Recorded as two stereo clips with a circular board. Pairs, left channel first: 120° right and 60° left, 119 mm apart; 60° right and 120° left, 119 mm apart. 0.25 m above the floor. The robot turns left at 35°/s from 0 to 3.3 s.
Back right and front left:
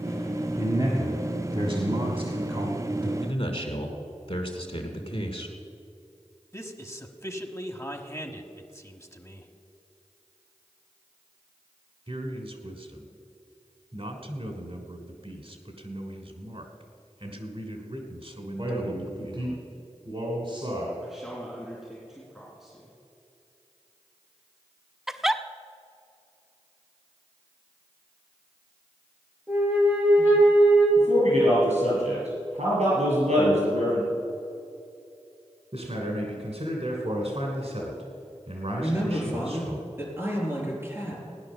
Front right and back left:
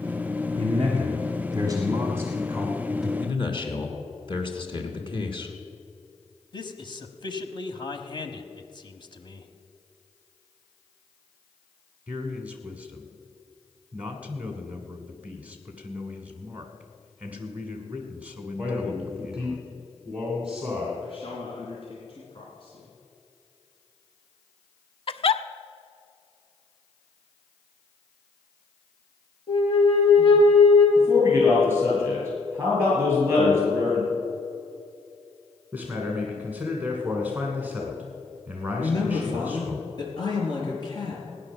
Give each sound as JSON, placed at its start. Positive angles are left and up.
{"t": 0.5, "sound": "a man speaking", "azimuth_deg": 115, "distance_m": 1.6}
{"t": 3.2, "sound": "a man speaking", "azimuth_deg": -95, "distance_m": 2.5}
{"t": 6.5, "sound": "a man speaking", "azimuth_deg": -70, "distance_m": 1.3}
{"t": 12.1, "sound": "a man speaking", "azimuth_deg": 45, "distance_m": 2.0}
{"t": 18.6, "sound": "a man speaking", "azimuth_deg": 35, "distance_m": 2.5}
{"t": 21.0, "sound": "a man speaking", "azimuth_deg": -30, "distance_m": 3.0}
{"t": 25.1, "sound": "a giggle", "azimuth_deg": -25, "distance_m": 0.5}
{"t": 29.5, "sound": "a flute", "azimuth_deg": -15, "distance_m": 4.5}
{"t": 31.0, "sound": "a man speaking", "azimuth_deg": 50, "distance_m": 5.0}
{"t": 35.7, "sound": "a man speaking", "azimuth_deg": 45, "distance_m": 2.0}
{"t": 38.8, "sound": "a man speaking", "azimuth_deg": -10, "distance_m": 4.5}